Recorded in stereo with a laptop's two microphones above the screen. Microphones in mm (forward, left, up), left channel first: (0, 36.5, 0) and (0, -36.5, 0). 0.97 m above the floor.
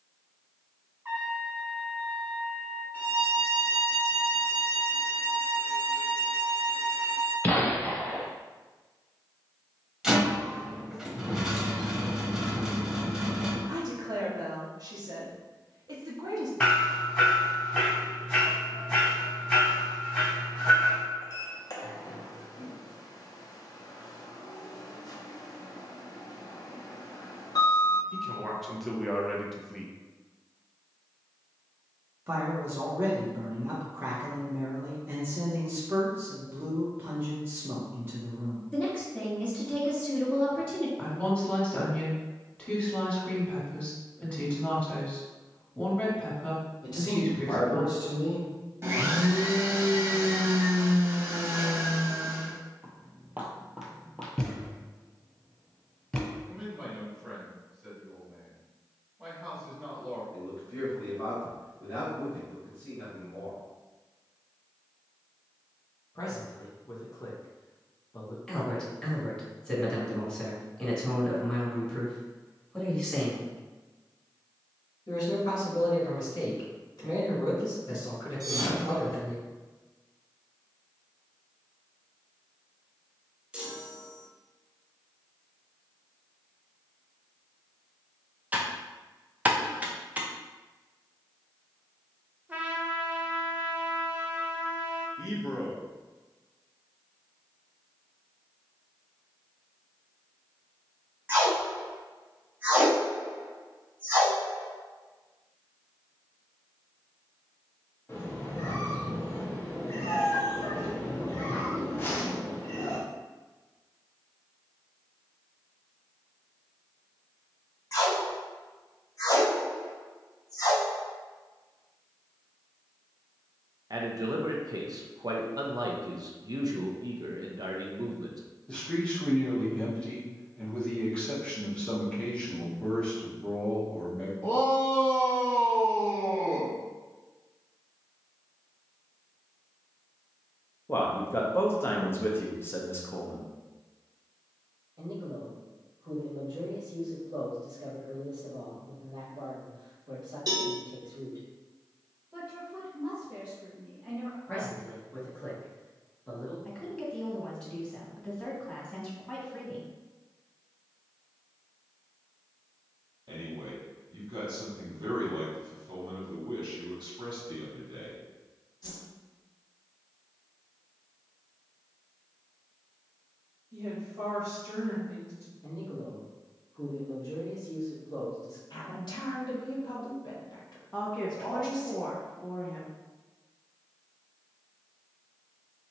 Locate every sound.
1.1 s a trumpet: 30° right (ahead or behind), 0.7 m
2.9 s a violin: 25° left (ahead or behind), 1.2 m
7.4 s a gunshot: 20° left (ahead or behind), 0.8 m
10.0 s a rattle: 5° right (ahead or behind), 1.0 m
13.7 s a woman speaking: 55° right (ahead or behind), 1.1 m
16.6 s hammering: 15° left (ahead or behind), 1.7 m
21.2 s a sliding door: 50° left (ahead or behind), 0.6 m
28.1 s a man speaking: centre (ahead or behind), 0.6 m
32.3 s a man speaking: 30° right (ahead or behind), 0.6 m
38.7 s a woman speaking: 20° left (ahead or behind), 1.2 m
41.0 s a woman speaking: 20° left (ahead or behind), 1.7 m
46.8 s a man speaking: 60° left (ahead or behind), 1.2 m
48.8 s a blender: 35° right (ahead or behind), 0.9 m
52.8 s footsteps: 35° right (ahead or behind), 1.1 m; by 54.3 s 10° left (ahead or behind), 0.9 m
54.4 s a thud: 10° left (ahead or behind), 1.8 m
56.5 s a man speaking: 10° right (ahead or behind), 1.6 m
60.3 s a man speaking: 20° left (ahead or behind), 1.3 m
66.2 s a man speaking: 45° left (ahead or behind), 0.7 m
68.5 s a man speaking: 10° left (ahead or behind), 1.8 m
75.1 s a man speaking: 60° left (ahead or behind), 1.8 m
78.4 s a thud: 50° right (ahead or behind), 1.5 m
83.5 s a chime: 15° right (ahead or behind), 0.6 m
88.5 s typing on a keyboard: 20° right (ahead or behind), 0.7 m
92.5 s a trumpet: 20° right (ahead or behind), 0.7 m
95.2 s a man speaking: 45° left (ahead or behind), 1.1 m
101.3 s tape being pulled: 25° right (ahead or behind), 0.9 m
108.1 s a squeak: 35° left (ahead or behind), 0.8 m
112.0 s a whoosh: 25° left (ahead or behind), 0.6 m
117.9 s tape being pulled: 50° left (ahead or behind), 1.1 m
123.9 s a man speaking: 55° right (ahead or behind), 0.6 m
128.7 s a man speaking: 10° left (ahead or behind), 1.0 m
134.4 s a shout: 30° left (ahead or behind), 1.5 m
140.9 s a man speaking: 30° left (ahead or behind), 0.9 m
145.0 s a man speaking: 65° right (ahead or behind), 1.3 m
150.5 s a cowbell: 55° right (ahead or behind), 1.2 m
152.3 s a woman speaking: 20° right (ahead or behind), 0.6 m
154.5 s a man speaking: 20° left (ahead or behind), 0.9 m
156.7 s a woman speaking: 15° left (ahead or behind), 1.8 m
163.3 s a man speaking: 75° right (ahead or behind), 1.5 m
168.8 s a whoosh: 65° left (ahead or behind), 1.6 m
173.7 s a woman speaking: 30° right (ahead or behind), 1.3 m
175.6 s a man speaking: 50° left (ahead or behind), 1.2 m
178.7 s a woman speaking: 70° left (ahead or behind), 1.2 m
180.9 s a woman speaking: 20° left (ahead or behind), 0.7 m